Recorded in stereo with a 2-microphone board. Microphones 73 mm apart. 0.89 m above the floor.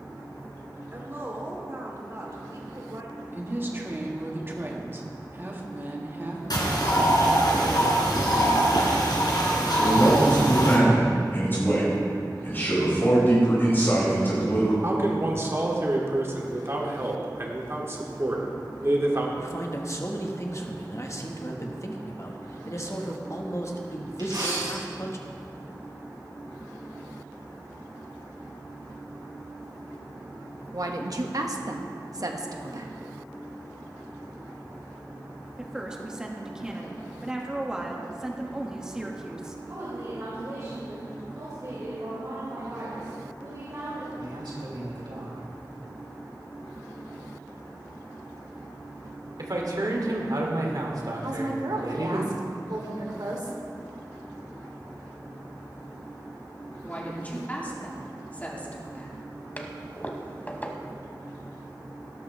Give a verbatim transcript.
In his train were the Tritons, half men, half So welcome to the man in its way. It showed a far deeper insight into political. How can one solitary person without help and without support lay the foundation? I find out so many things from you that I seem to have been thinking about in a sort of almost invisible half-punch. Why didn't you ask them? Said Estelle. At first, we sent them to Canada, but after a while, sent them only to Syracuse. Probably inoculation has been cultivated or modified virus will be found in the study of the dog. If I turned him out of my house, Doctor. How's my girl? He asked, holding her close. Why didn't you ask them? Said Estelle.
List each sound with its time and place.
0.9 s a woman speaking: 30° right (ahead or behind), 3 m; by 3.2 s 55° right (ahead or behind), 3 m
3.3 s a woman speaking: 30° right (ahead or behind), 1.9 m
6.5 s a bird: 65° left (ahead or behind), 2.5 m
9.8 s a man speaking: 30° left (ahead or behind), 5 m
14.8 s a man speaking: 35° right (ahead or behind), 2 m
19.4 s a man speaking: 40° left (ahead or behind), 1.2 m
24.2 s a dropped coin: 80° right, 4.5 m
30.7 s a woman speaking: 55° right (ahead or behind), 1.3 m
35.6 s a woman speaking: 10° right (ahead or behind), 1.6 m
39.7 s a woman speaking: 50° right (ahead or behind), 4 m
44.2 s a man speaking: 80° right, 4.5 m
49.4 s a man speaking: 60° right (ahead or behind), 2.5 m
51.2 s a woman speaking: 75° right (ahead or behind), 2.5 m
56.8 s a woman speaking: 25° left (ahead or behind), 2.5 m
59.6 s a toilet flushing: 25° left (ahead or behind), 1.2 m